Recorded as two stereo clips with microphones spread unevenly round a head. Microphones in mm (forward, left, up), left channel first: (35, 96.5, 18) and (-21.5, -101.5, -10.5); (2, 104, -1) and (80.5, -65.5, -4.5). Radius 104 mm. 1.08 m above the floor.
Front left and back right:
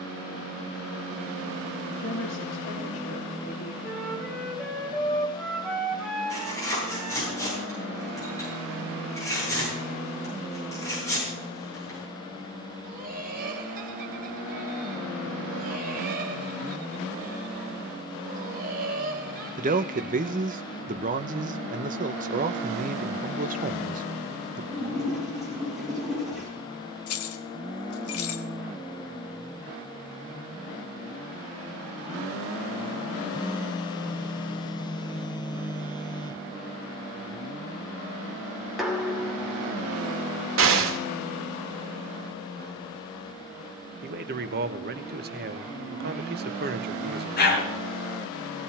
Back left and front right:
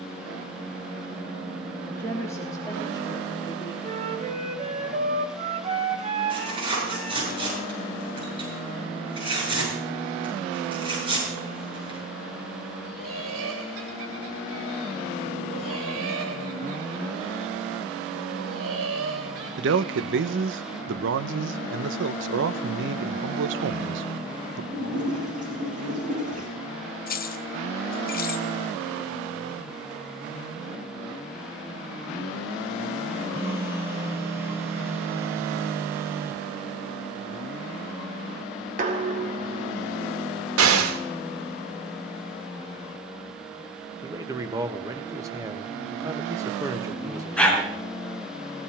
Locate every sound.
1.9 s a woman speaking: 35° left, 1.9 m; by 3.7 s 50° left, 3.5 m
3.8 s a flute: 10° right, 3 m
6.3 s tearing paper: straight ahead, 9 m
12.8 s laughter: 60° right, 3 m
19.6 s a man speaking: 60° right, 0.8 m
24.7 s a splash: 15° right, 7 m
27.1 s keys jangling: 75° left, 0.8 m
33.3 s a phone buzzing: 5° left, 0.7 m
38.8 s dishes clattering: 15° right, 2 m
40.6 s an explosion: 75° right, 1.8 m
44.0 s a man speaking: 140° right, 1.1 m
47.4 s a dog barking: 30° left, 4.5 m